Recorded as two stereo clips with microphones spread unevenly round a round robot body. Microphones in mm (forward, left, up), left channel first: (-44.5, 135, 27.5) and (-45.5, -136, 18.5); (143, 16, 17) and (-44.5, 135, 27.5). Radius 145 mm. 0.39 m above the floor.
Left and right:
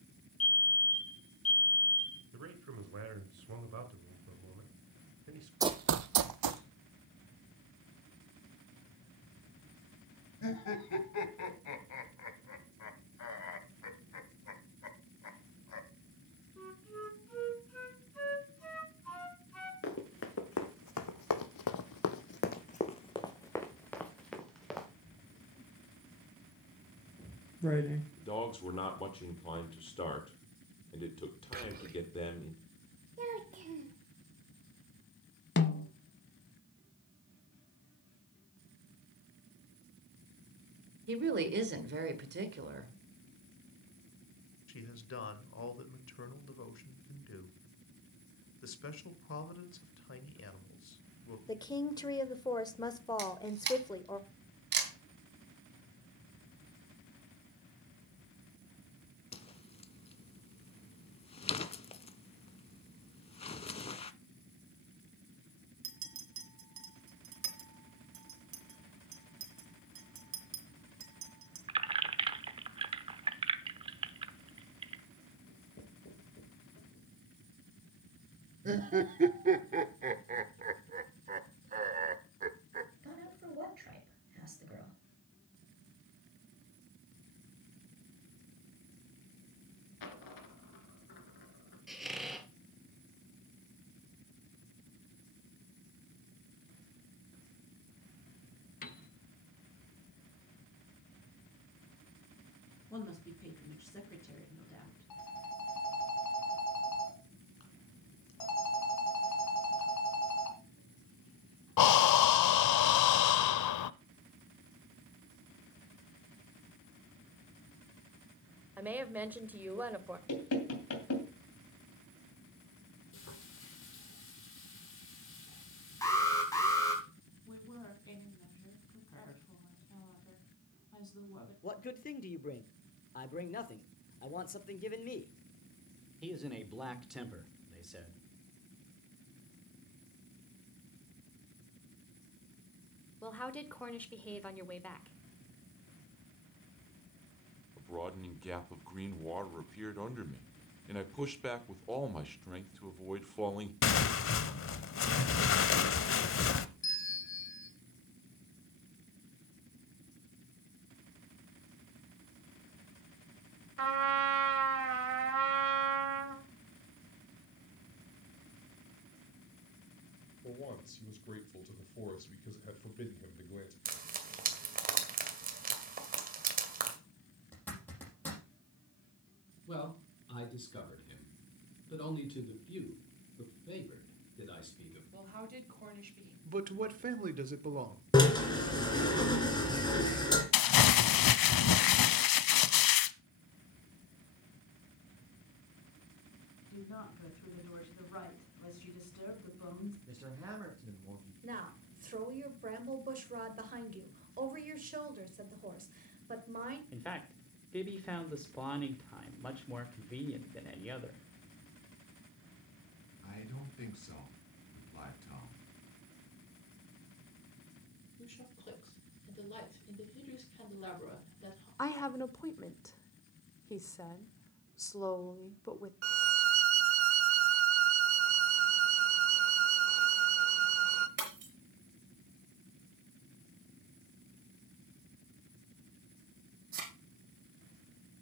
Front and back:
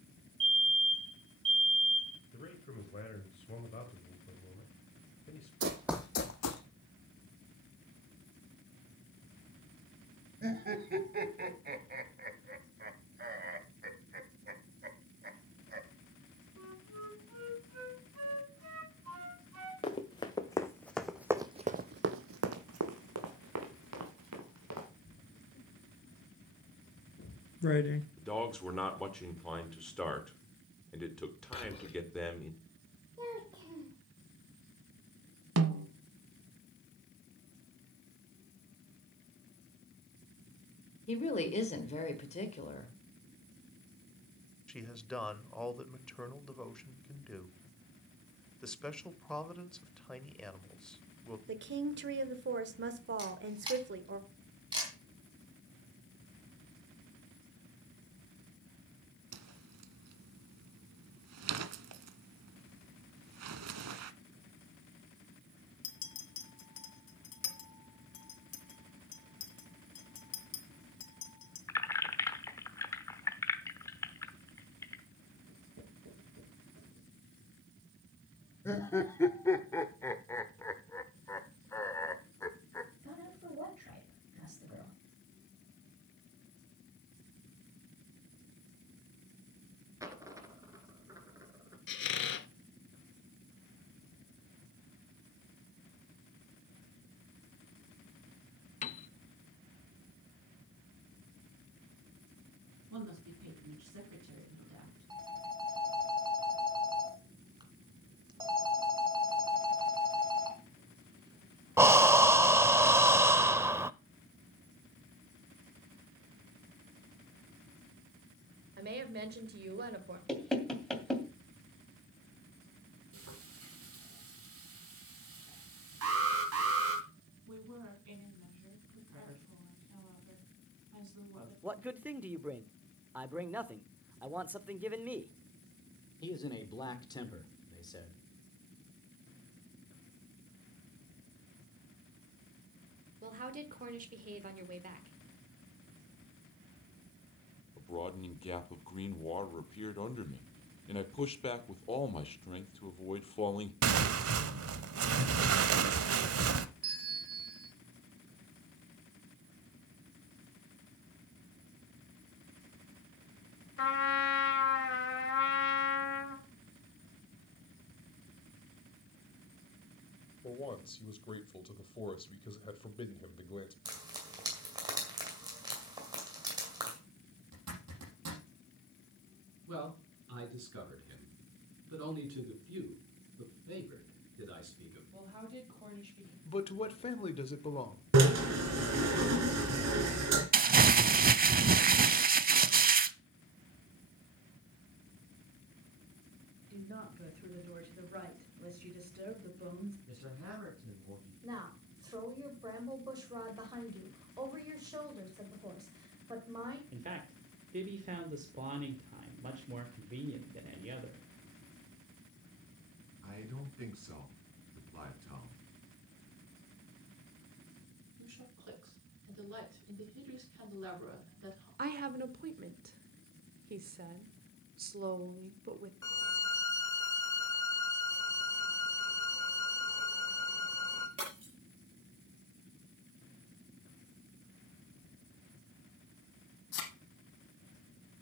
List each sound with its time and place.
0.4 s a fire alarm: 120° left, 5.5 m
2.3 s a man speaking: 90° right, 1.5 m
5.6 s running footsteps: 170° right, 0.8 m; by 6.6 s 65° right, 1.3 m
10.4 s laughter: 105° left, 2 m
16.6 s a flute: 175° left, 3.5 m
19.8 s running footsteps: 35° left, 2 m; by 24.9 s straight behind, 3 m
25.1 s writing: 5° left, 1.2 m
28.2 s a man speaking: 45° left, 1.5 m
31.5 s whispering: 75° right, 1.5 m
33.2 s a child speaking: 140° right, 1.3 m
35.6 s a snare drum: 140° left, 1.2 m
41.1 s a woman speaking: 75° right, 1.7 m
44.7 s a man speaking: 55° left, 1.4 m
51.5 s a woman speaking: 165° left, 1.1 m
53.2 s a camera shutter: 140° right, 3 m
59.3 s a whoosh: 160° left, 0.6 m
65.8 s a clink: 45° right, 2 m
71.7 s keys jangling: 80° right, 0.7 m
75.5 s writing: 140° left, 5.5 m
78.7 s laughter: 95° right, 0.9 m
83.0 s a woman speaking: 145° right, 6 m
90.0 s a dropped coin: 70° left, 2 m
91.9 s a squeak: straight ahead, 0.6 m
98.8 s a piano: 25° left, 0.7 m
102.9 s a woman speaking: 170° left, 5 m
105.1 s a phone ringing: 75° left, 3 m
111.8 s breathing: 65° left, 0.5 m
118.8 s a woman speaking: 170° right, 1.4 m
120.3 s knocking: 55° left, 2.5 m
123.1 s frying: 135° left, 5.5 m
126.0 s an alarm: 170° left, 4 m
127.5 s a woman speaking: 165° left, 4.5 m
131.6 s a man speaking: 70° left, 0.9 m
136.2 s a man speaking: 10° right, 1.4 m
143.2 s a woman speaking: 175° left, 1.3 m
147.8 s a man speaking: 5° right, 1.0 m
153.8 s tearing paper: 135° left, 0.9 m
156.8 s a bell: 135° left, 1.8 m
163.8 s a trumpet: 60° right, 2 m
170.4 s a man speaking: 30° left, 1.7 m
173.8 s frying: 140° right, 2 m
177.5 s a zipper: 175° left, 6 m
179.7 s a man speaking: 160° left, 5.5 m
185.1 s a woman speaking: 140° right, 2.5 m
186.4 s a man speaking: 65° right, 1.0 m
188.1 s a drill: 165° left, 3 m
190.5 s crumpling: 95° left, 0.6 m
196.7 s a woman speaking: 100° left, 4.5 m
200.1 s a man speaking: 170° right, 4.5 m
201.4 s a woman speaking: 140° right, 1.9 m
206.9 s a man speaking: 175° left, 1.5 m
213.2 s a man speaking: 140° left, 5.5 m
218.2 s a woman speaking: 155° left, 7 m
221.8 s a woman speaking: 165° left, 0.9 m
226.0 s a violin: 105° right, 0.9 m
231.2 s breaking glass: 140° right, 6 m
236.7 s a thud: 30° right, 2.5 m